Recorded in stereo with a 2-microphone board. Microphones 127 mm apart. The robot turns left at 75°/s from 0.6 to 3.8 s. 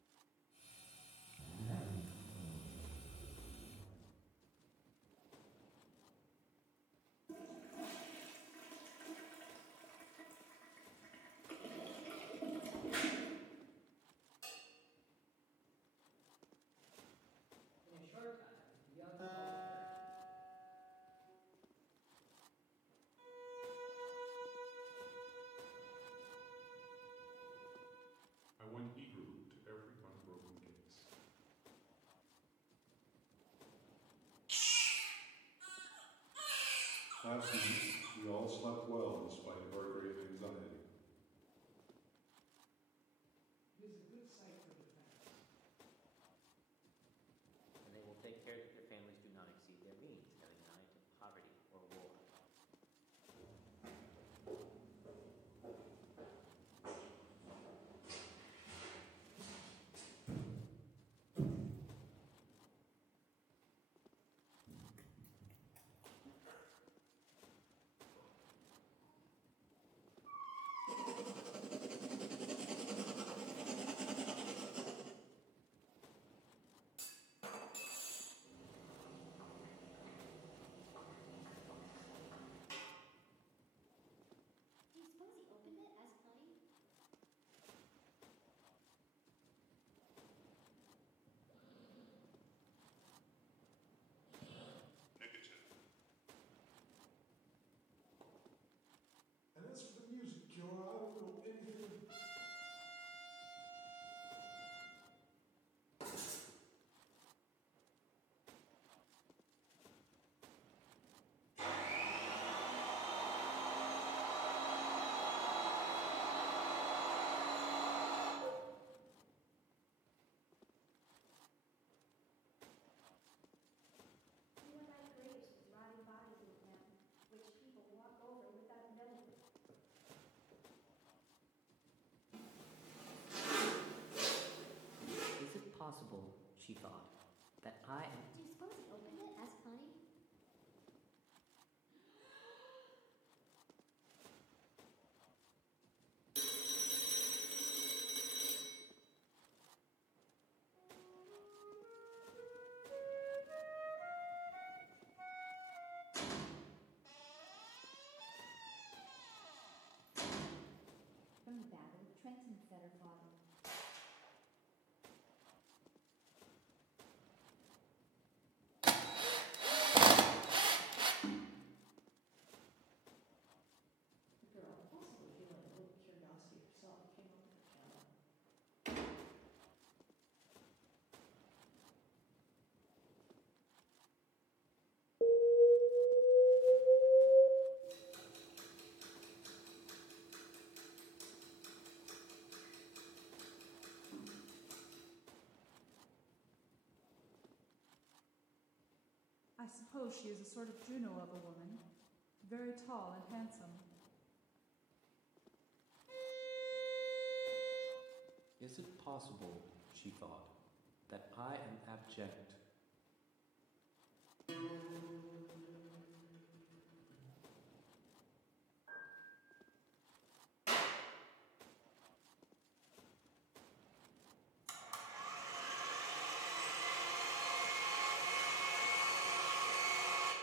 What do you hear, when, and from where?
1.4 s a zipper: 150° right, 0.8 m; by 4.1 s 25° left, 0.8 m
7.3 s a toilet flushing: 15° left (ahead or behind), 1.2 m
12.7 s a crack: 5° left (ahead or behind), 3 m
14.4 s a bell: 25° left (ahead or behind), 2.5 m
17.9 s a man speaking: 50° right (ahead or behind), 2.5 m
19.2 s a guitar: 35° right (ahead or behind), 3.5 m
23.2 s a violin: 55° right (ahead or behind), 0.6 m
28.6 s a man speaking: centre (ahead or behind), 2 m
34.5 s a baby crying: 50° right (ahead or behind), 0.9 m
37.2 s a man speaking: 55° left (ahead or behind), 1.3 m
43.7 s a man speaking: 40° left (ahead or behind), 4 m
47.9 s a man speaking: 25° left (ahead or behind), 0.7 m
53.4 s footsteps: 20° right (ahead or behind), 1.9 m; by 60.5 s 30° right (ahead or behind), 5.5 m
60.3 s a thud: 20° right (ahead or behind), 1.5 m
64.7 s running footsteps: 25° right (ahead or behind), 0.7 m; by 66.3 s 5° left (ahead or behind), 1.6 m
66.4 s a baby crying: 75° left (ahead or behind), 3.5 m
70.9 s writing: 10° right (ahead or behind), 0.6 m
77.0 s a clunk: 50° left (ahead or behind), 0.8 m
78.4 s boiling: 40° left (ahead or behind), 2.5 m
82.7 s a snare drum: 25° left (ahead or behind), 3 m
84.9 s a woman speaking: 60° right (ahead or behind), 1.2 m
91.3 s breathing: 45° left (ahead or behind), 0.9 m
95.2 s a man speaking: 10° left (ahead or behind), 1.2 m
98.2 s a splash: 50° right (ahead or behind), 0.9 m
99.5 s a man speaking: 70° left (ahead or behind), 2 m
102.1 s a trumpet: 40° left (ahead or behind), 1.3 m
106.0 s writing: 60° left (ahead or behind), 3 m
111.6 s a blender: 75° left (ahead or behind), 3.5 m
118.4 s dishes clattering: 55° right (ahead or behind), 1.4 m
124.6 s a woman speaking: 30° left (ahead or behind), 2.0 m
129.3 s footsteps: 15° right (ahead or behind), 1.6 m; by 130.7 s 55° right (ahead or behind), 2.5 m
132.3 s a zipper: 5° right (ahead or behind), 2.5 m
135.4 s a man speaking: 15° right (ahead or behind), 0.6 m
138.3 s a woman speaking: 20° left (ahead or behind), 0.9 m
141.9 s a gasp: 40° right (ahead or behind), 2.5 m
146.3 s a phone ringing: 60° right (ahead or behind), 1.0 m
150.8 s a flute: 20° right (ahead or behind), 0.8 m
156.1 s a door slam: 25° left (ahead or behind), 0.8 m
161.5 s a woman speaking: 40° right (ahead or behind), 0.7 m
163.6 s a gunshot: 25° left (ahead or behind), 0.7 m
168.8 s a drill: 40° right (ahead or behind), 0.6 m
171.2 s knocking: 35° left (ahead or behind), 0.8 m
174.4 s a woman speaking: 60° left (ahead or behind), 1.1 m
178.8 s a gunshot: 80° right, 1.0 m
185.2 s an alarm: 70° left (ahead or behind), 0.6 m
187.8 s ticking: 60° right (ahead or behind), 3 m
194.1 s knocking: 50° left (ahead or behind), 2.5 m
199.6 s a woman speaking: 20° left (ahead or behind), 0.6 m
206.1 s a violin: 20° left (ahead or behind), 0.6 m
208.6 s a man speaking: 35° right (ahead or behind), 0.6 m
214.5 s a guitar: 35° left (ahead or behind), 1.1 m
218.9 s a piano: 45° right (ahead or behind), 4 m
220.7 s a clap: 75° left (ahead or behind), 3.5 m
224.7 s a blender: 25° right (ahead or behind), 1.2 m